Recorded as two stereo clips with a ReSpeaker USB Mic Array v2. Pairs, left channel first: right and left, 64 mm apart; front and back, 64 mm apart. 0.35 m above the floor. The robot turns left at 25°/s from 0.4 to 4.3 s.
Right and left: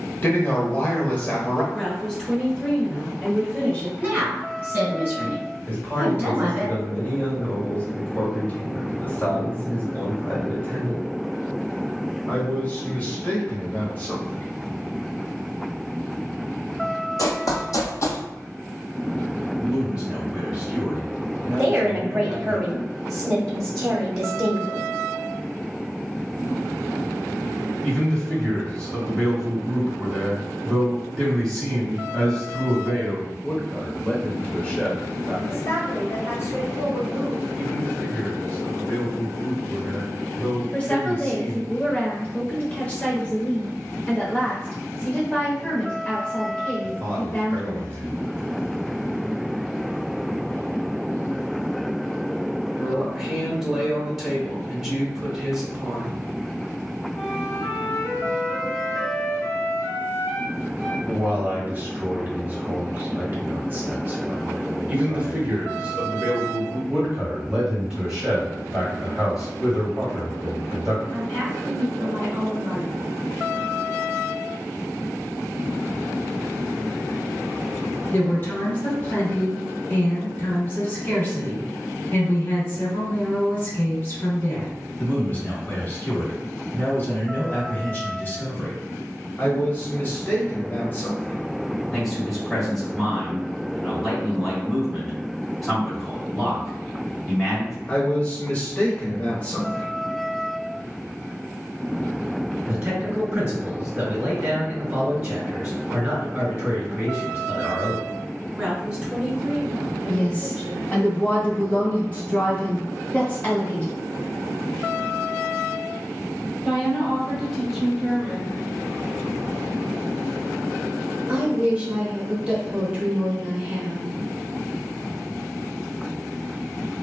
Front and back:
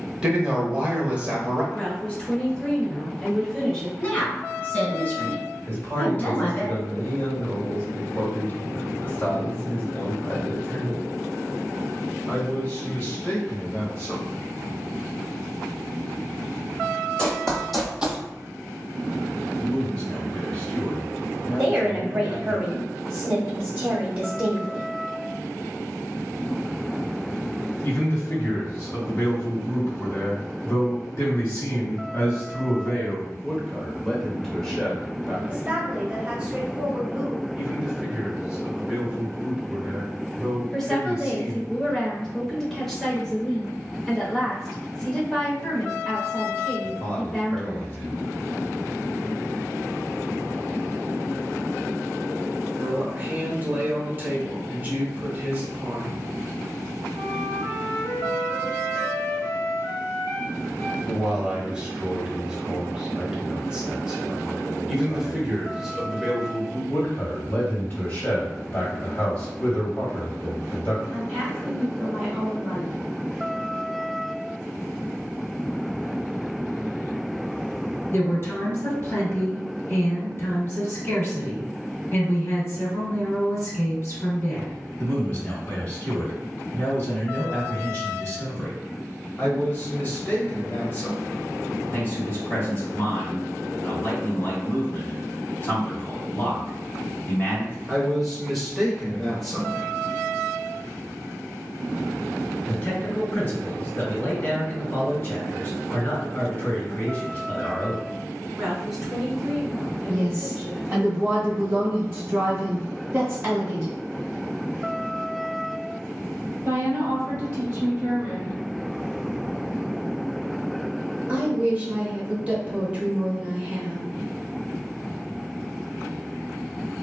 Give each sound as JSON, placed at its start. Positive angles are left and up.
{"t": 0.2, "sound": "a man speaking", "azimuth_deg": -115, "distance_m": 1.1}
{"t": 1.7, "sound": "a woman speaking", "azimuth_deg": -15, "distance_m": 1.0}
{"t": 4.0, "sound": "a woman speaking", "azimuth_deg": 45, "distance_m": 2.0}
{"t": 5.7, "sound": "a man speaking", "azimuth_deg": -30, "distance_m": 1.9}
{"t": 12.3, "sound": "a man speaking", "azimuth_deg": -45, "distance_m": 1.7}
{"t": 17.2, "sound": "running footsteps", "azimuth_deg": -75, "distance_m": 1.0}
{"t": 19.6, "sound": "a man speaking", "azimuth_deg": 35, "distance_m": 1.6}
{"t": 21.6, "sound": "a woman speaking", "azimuth_deg": 155, "distance_m": 1.1}
{"t": 27.8, "sound": "a man speaking", "azimuth_deg": -15, "distance_m": 1.8}
{"t": 33.4, "sound": "a man speaking", "azimuth_deg": -70, "distance_m": 0.9}
{"t": 35.5, "sound": "a woman speaking", "azimuth_deg": -110, "distance_m": 1.3}
{"t": 37.5, "sound": "a man speaking", "azimuth_deg": -105, "distance_m": 1.7}
{"t": 40.7, "sound": "a woman speaking", "azimuth_deg": -75, "distance_m": 0.9}
{"t": 46.8, "sound": "a man speaking", "azimuth_deg": -25, "distance_m": 1.8}
{"t": 52.8, "sound": "a man speaking", "azimuth_deg": 170, "distance_m": 0.9}
{"t": 57.1, "sound": "a flute", "azimuth_deg": -30, "distance_m": 1.8}
{"t": 61.1, "sound": "a man speaking", "azimuth_deg": 115, "distance_m": 0.9}
{"t": 64.9, "sound": "a man speaking", "azimuth_deg": 105, "distance_m": 0.9}
{"t": 66.9, "sound": "a man speaking", "azimuth_deg": 20, "distance_m": 1.8}
{"t": 71.1, "sound": "a woman speaking", "azimuth_deg": -50, "distance_m": 1.2}
{"t": 78.1, "sound": "a woman speaking", "azimuth_deg": -35, "distance_m": 1.8}
{"t": 85.0, "sound": "a man speaking", "azimuth_deg": -35, "distance_m": 1.8}
{"t": 89.4, "sound": "a man speaking", "azimuth_deg": -45, "distance_m": 1.2}
{"t": 91.9, "sound": "a man speaking", "azimuth_deg": 0, "distance_m": 1.4}
{"t": 97.9, "sound": "a man speaking", "azimuth_deg": -90, "distance_m": 0.8}
{"t": 102.7, "sound": "a man speaking", "azimuth_deg": 35, "distance_m": 2.0}
{"t": 108.5, "sound": "a woman speaking", "azimuth_deg": 95, "distance_m": 1.5}
{"t": 110.1, "sound": "a woman speaking", "azimuth_deg": -135, "distance_m": 1.2}
{"t": 116.7, "sound": "a woman speaking", "azimuth_deg": 165, "distance_m": 1.2}
{"t": 121.3, "sound": "a woman speaking", "azimuth_deg": 135, "distance_m": 0.9}